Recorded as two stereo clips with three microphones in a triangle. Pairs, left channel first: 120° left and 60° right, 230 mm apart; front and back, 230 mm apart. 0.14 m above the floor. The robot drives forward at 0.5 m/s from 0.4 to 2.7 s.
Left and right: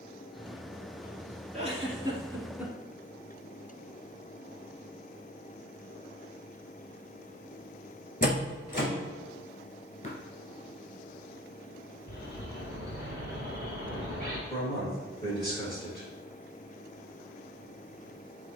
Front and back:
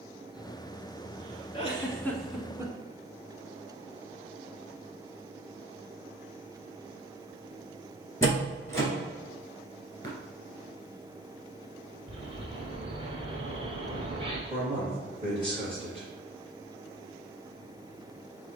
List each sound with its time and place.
1.5 s a giggle: 35° right, 0.8 m; by 2.7 s 135° right, 0.8 m
8.2 s a door slam: 75° left, 2 m
10.0 s tapping: 70° left, 1.7 m
12.1 s a bird: 125° left, 1.3 m
14.5 s a man speaking: 170° left, 1.8 m